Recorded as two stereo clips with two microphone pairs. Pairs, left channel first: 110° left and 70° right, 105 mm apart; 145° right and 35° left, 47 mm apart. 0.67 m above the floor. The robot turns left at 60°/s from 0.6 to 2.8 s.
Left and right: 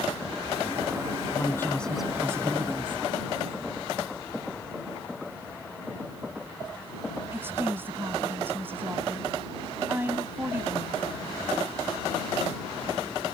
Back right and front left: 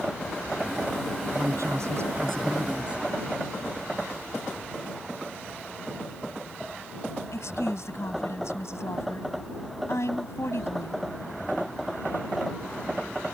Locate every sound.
1.3 s a woman speaking: 60° left; by 3.0 s 30° right
7.3 s a woman speaking: 140° right